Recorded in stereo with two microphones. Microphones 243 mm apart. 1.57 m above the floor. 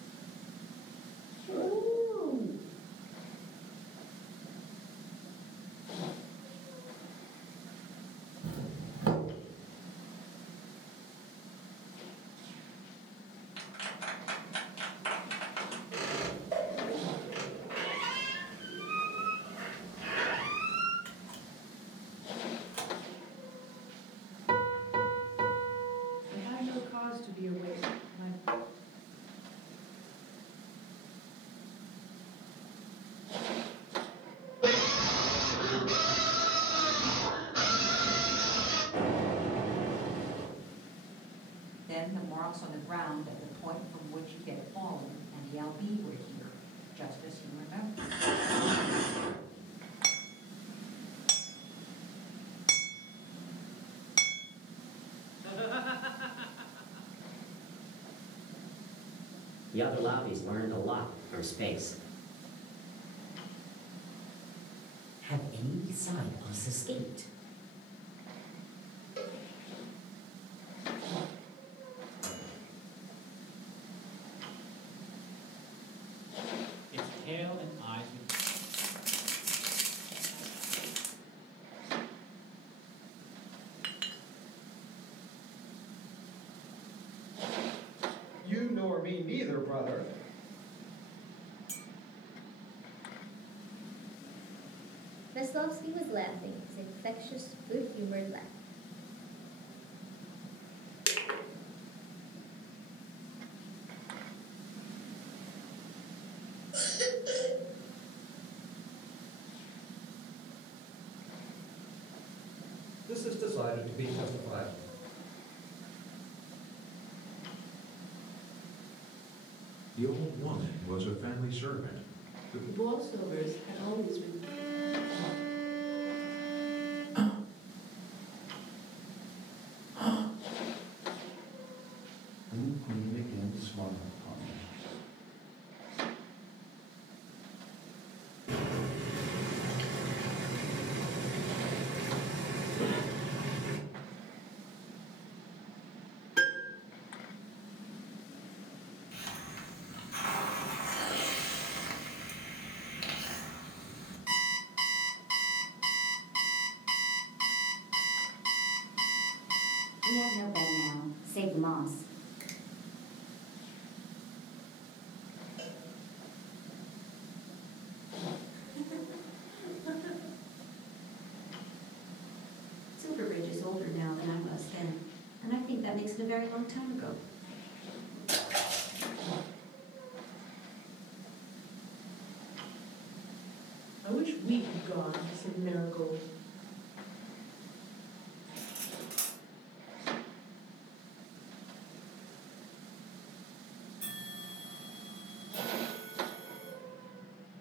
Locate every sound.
1.5 s a cat meowing: 35° left (ahead or behind), 0.9 m; by 2.6 s 5° left (ahead or behind), 1.4 m
8.4 s a doorbell: 70° right (ahead or behind), 1.2 m
13.6 s a clap: 25° left (ahead or behind), 1.4 m
15.9 s a squeak: 10° right (ahead or behind), 1.6 m
21.1 s a camera shutter: 10° left (ahead or behind), 0.9 m
24.5 s a piano: 25° right (ahead or behind), 0.8 m
26.3 s a woman speaking: 40° right (ahead or behind), 0.9 m
28.5 s a thud: 20° left (ahead or behind), 1.0 m
34.6 s a scream: 10° right (ahead or behind), 1.5 m
38.9 s an explosion: 30° left (ahead or behind), 1.2 m
41.9 s a woman speaking: 5° right (ahead or behind), 1.7 m
48.0 s tearing paper: 35° left (ahead or behind), 1.7 m
50.0 s hammering: 20° left (ahead or behind), 0.7 m
55.4 s laughter: 65° left (ahead or behind), 0.5 m
59.7 s a man speaking: 50° left (ahead or behind), 1.3 m
65.2 s a man speaking: 30° right (ahead or behind), 1.1 m
69.2 s a cowbell: 40° left (ahead or behind), 0.8 m
72.2 s a microwave: 15° left (ahead or behind), 1.1 m
76.9 s a man speaking: 30° right (ahead or behind), 0.7 m
78.3 s crumpling: centre (ahead or behind), 0.6 m
83.8 s a clink: 5° right (ahead or behind), 0.5 m
88.4 s a woman speaking: 5° left (ahead or behind), 2.0 m
91.7 s a clink: 30° left (ahead or behind), 1.0 m
95.3 s a woman speaking: 40° right (ahead or behind), 0.6 m
101.1 s crushing: 85° left, 0.5 m
106.7 s a baby crying: 20° right (ahead or behind), 1.0 m
113.1 s a man speaking: 25° right (ahead or behind), 1.1 m
119.9 s a man speaking: 55° left (ahead or behind), 1.5 m
122.7 s a woman speaking: 50° left (ahead or behind), 1.0 m
124.4 s a violin: centre (ahead or behind), 0.8 m
127.2 s a gasp: 5° right (ahead or behind), 0.9 m
132.5 s a man speaking: 35° left (ahead or behind), 1.6 m
138.5 s boiling: 50° right (ahead or behind), 0.9 m
142.8 s a cough: 35° left (ahead or behind), 1.9 m
146.4 s a piano: centre (ahead or behind), 1.9 m
149.1 s a hiss: 45° left (ahead or behind), 0.5 m
154.3 s an alarm clock: 5° right (ahead or behind), 0.6 m
160.1 s a woman speaking: 40° left (ahead or behind), 0.6 m
162.4 s a finger snap: 25° left (ahead or behind), 0.7 m
165.6 s a cowbell: 10° right (ahead or behind), 1.3 m
168.5 s laughter: 25° left (ahead or behind), 1.5 m
173.0 s a woman speaking: 55° left (ahead or behind), 1.1 m
178.3 s a splash: 30° right (ahead or behind), 1.1 m
184.0 s a woman speaking: 30° left (ahead or behind), 1.8 m
188.6 s cutlery clinking: 40° right (ahead or behind), 1.0 m
194.0 s a bell: 40° left (ahead or behind), 1.6 m